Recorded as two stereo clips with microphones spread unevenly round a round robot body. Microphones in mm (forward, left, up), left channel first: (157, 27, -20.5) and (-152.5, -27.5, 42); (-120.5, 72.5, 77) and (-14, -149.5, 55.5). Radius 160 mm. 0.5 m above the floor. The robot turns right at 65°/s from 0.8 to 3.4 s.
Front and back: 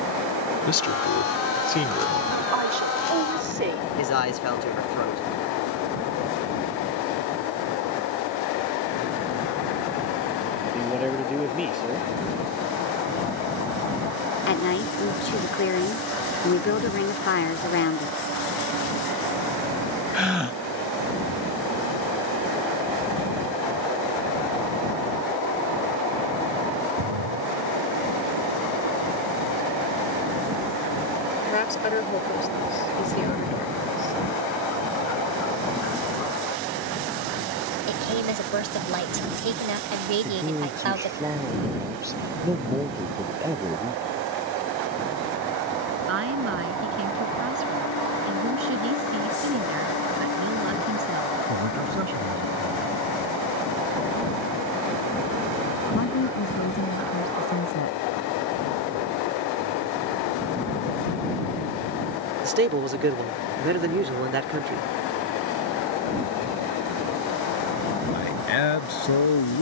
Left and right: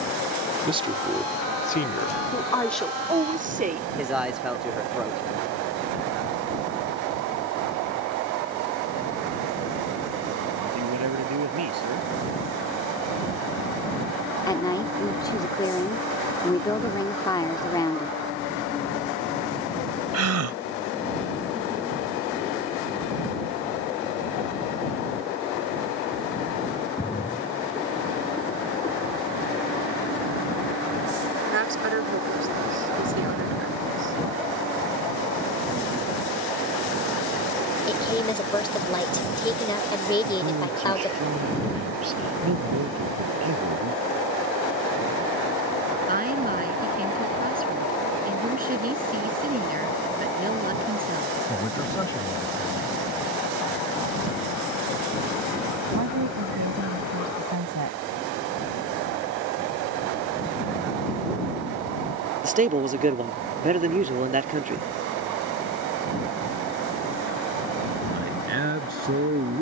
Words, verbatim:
Mister Ford, Senior Oh, I shall always see. His eyes fell to her throat. Anything whatever to do with me, sir? At night, we choose a clearing, and we build a ring of fires around it. Perhaps utter hopelessness is the only darkness. It came as a burst of light, taken up and radiated by clouds of flames. No mortal could ever reach. By and by he came to a crossroad, and whom should he see sitting there but ill luck himself? Margaret was gazing out towards the sunset. The stable was a good one, better than usual in that country. I absolutely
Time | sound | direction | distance
0.7 | a man speaking | straight ahead | ?
2.3 | a woman speaking | straight behind | ?
4.0 | a man speaking | 20° left | ?
10.6 | a man speaking | 85° right | ?
14.5 | a woman speaking | 40° left | ?
20.1 | a gasp | 80° right | ?
27.0 | a splash | straight behind | ?
31.4 | a woman speaking | 45° right | ?
37.9 | a woman speaking | 170° right | ?
40.2 | a man speaking | 90° right | ?
46.1 | a woman speaking | 120° right | ?
51.5 | a man speaking | 165° right | ?
55.9 | a woman speaking | 35° right | ?
62.4 | a man speaking | 110° right | ?
68.1 | a man speaking | 5° right | ?